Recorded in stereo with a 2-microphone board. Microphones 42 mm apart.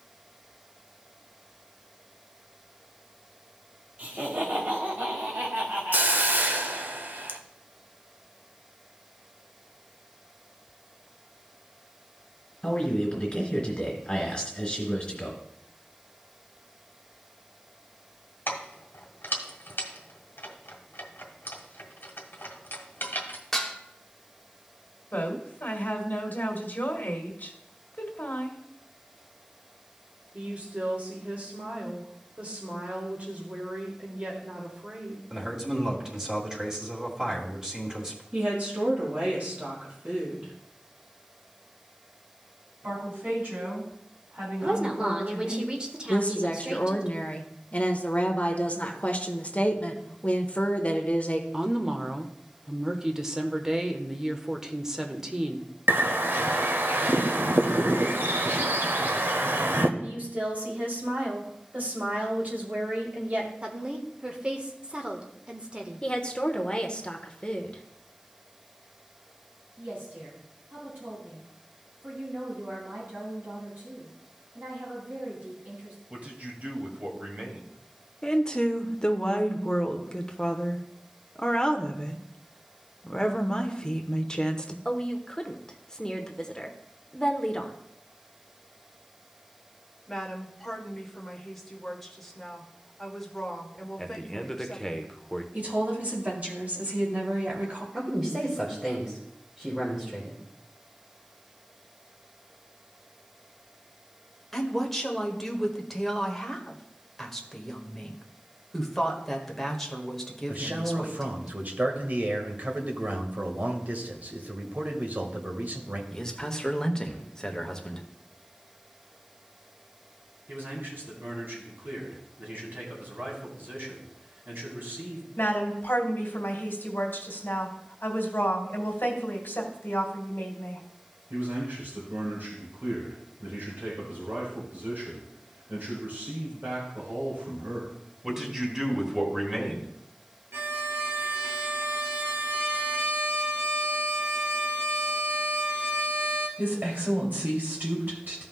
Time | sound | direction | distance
4.0 | laughter | 40° right (ahead or behind) | 2 m
5.9 | a hiss | 50° right (ahead or behind) | 0.7 m
12.6 | a man speaking | 25° left (ahead or behind) | 1.7 m
18.5 | keys jangling | 60° left (ahead or behind) | 1.3 m
23.5 | dishes clattering | 10° left (ahead or behind) | 0.9 m
25.1 | a woman speaking | 50° left (ahead or behind) | 2 m
30.3 | a woman speaking | 35° right (ahead or behind) | 1.7 m
35.3 | a man speaking | 20° right (ahead or behind) | 2 m
38.3 | a woman speaking | 40° right (ahead or behind) | 3.5 m
42.8 | a woman speaking | 60° right (ahead or behind) | 5 m
44.6 | a woman speaking | 25° right (ahead or behind) | 1.1 m
46.1 | a woman speaking | 40° left (ahead or behind) | 0.9 m
51.5 | a woman speaking | 10° right (ahead or behind) | 0.9 m
55.9 | a bird | 60° right (ahead or behind) | 0.6 m
60.0 | a woman speaking | 45° right (ahead or behind) | 2 m
63.6 | a woman speaking | 25° right (ahead or behind) | 1.0 m
66.0 | a woman speaking | 30° left (ahead or behind) | 0.9 m
69.8 | a woman speaking | 55° right (ahead or behind) | 2.5 m
76.1 | a man speaking | 40° right (ahead or behind) | 1.8 m
78.2 | a woman speaking | 20° left (ahead or behind) | 0.8 m
84.8 | a woman speaking | 20° left (ahead or behind) | 0.8 m
90.1 | a woman speaking | 10° left (ahead or behind) | 1.5 m
94.0 | a man speaking | 15° left (ahead or behind) | 0.8 m
95.5 | a woman speaking | 40° right (ahead or behind) | 1.8 m
97.9 | a man speaking | 20° right (ahead or behind) | 1.8 m
104.5 | a woman speaking | 5° left (ahead or behind) | 1.3 m
110.5 | a man speaking | 45° right (ahead or behind) | 1.3 m
116.1 | a man speaking | 20° left (ahead or behind) | 1.2 m
120.5 | a man speaking | 60° right (ahead or behind) | 3 m
125.4 | a woman speaking | 60° left (ahead or behind) | 2 m
131.3 | a man speaking | 55° right (ahead or behind) | 3 m
138.2 | a man speaking | 15° right (ahead or behind) | 2.5 m
140.5 | a violin | 75° right (ahead or behind) | 1.5 m
146.6 | a woman speaking | 50° right (ahead or behind) | 3.5 m